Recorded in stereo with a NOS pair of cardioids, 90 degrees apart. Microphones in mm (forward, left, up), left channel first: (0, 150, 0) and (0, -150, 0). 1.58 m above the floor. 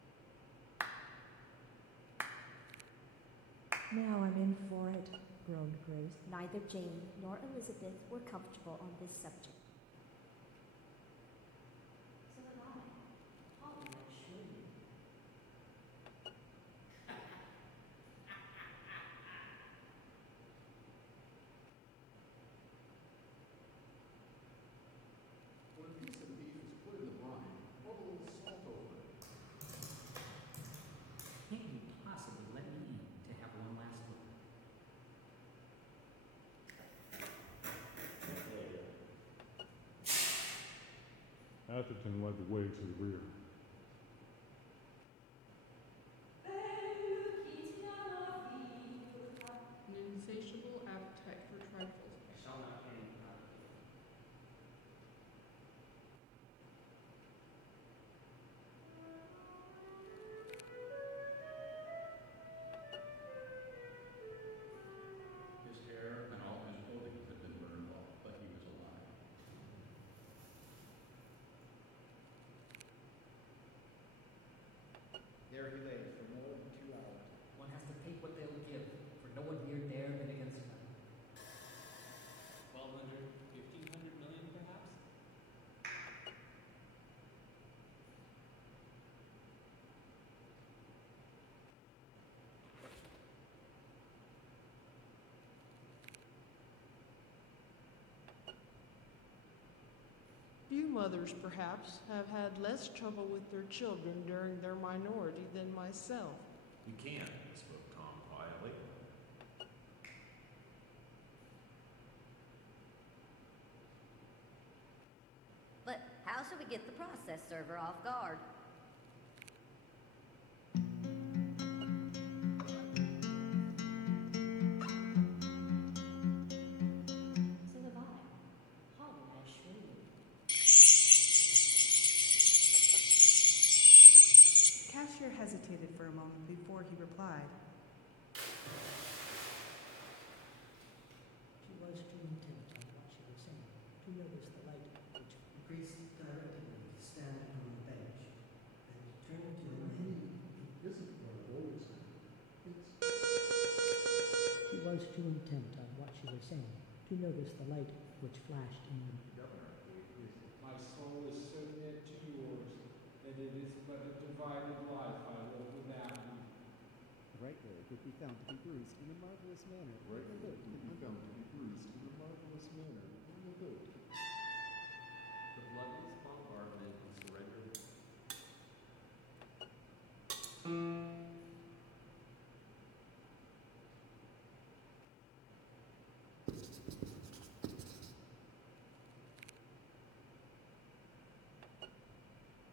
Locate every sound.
0.8 s a clap: 5° right, 1.0 m
3.9 s a woman speaking: 50° right, 0.5 m
6.3 s a woman speaking: 5° left, 1.0 m
12.3 s a woman speaking: straight ahead, 5 m
16.9 s laughter: 40° left, 2.5 m
25.8 s a man speaking: straight ahead, 5.5 m
29.2 s typing on a keyboard: 10° right, 3.5 m
31.5 s a man speaking: 45° right, 1.6 m
36.7 s a squeak: 35° right, 1.4 m
38.3 s a rattle: 20° right, 3.5 m
41.7 s a man speaking: 20° left, 0.6 m
46.4 s dripping: 25° left, 3.5 m
49.9 s a woman speaking: 45° left, 1.6 m
52.3 s a man speaking: 50° left, 2.5 m
58.8 s a flute: 30° right, 4 m
65.6 s a man speaking: 45° right, 3 m
69.3 s an explosion: 55° right, 3.5 m
75.5 s a man speaking: 35° left, 2 m
77.6 s a man speaking: 5° left, 3 m
81.4 s sawing: 35° left, 1.4 m
82.7 s a man speaking: 20° left, 2.5 m
85.8 s a clap: 35° right, 3.5 m
92.6 s a squeak: straight ahead, 1.4 m
100.7 s a woman speaking: 60° left, 0.8 m
106.8 s a man speaking: 60° right, 2 m
110.0 s a finger snap: 5° right, 4 m
115.8 s a woman speaking: straight ahead, 1.1 m
120.7 s a guitar: 60° left, 0.7 m
127.7 s a woman speaking: 20° right, 2.5 m
130.5 s a drill: 15° left, 0.5 m
134.8 s a woman speaking: 55° left, 1.0 m
138.3 s a splash: 45° right, 4 m
141.6 s a man speaking: 40° left, 1.6 m
145.5 s a man speaking: 45° left, 3 m
149.7 s a man speaking: 40° right, 2 m
153.0 s an alarm: 55° right, 1.1 m
154.7 s a man speaking: 35° left, 0.7 m
159.3 s a man speaking: 55° left, 1.4 m
160.6 s a woman speaking: 25° right, 4 m
167.3 s a man speaking: 25° left, 0.5 m
170.0 s a man speaking: 25° left, 1.7 m
174.1 s a trumpet: 15° left, 4.5 m
175.6 s a man speaking: 50° left, 2.5 m
177.7 s a crack: 50° right, 1.0 m
180.7 s a piano: 15° right, 1.1 m
186.5 s writing: 65° right, 0.8 m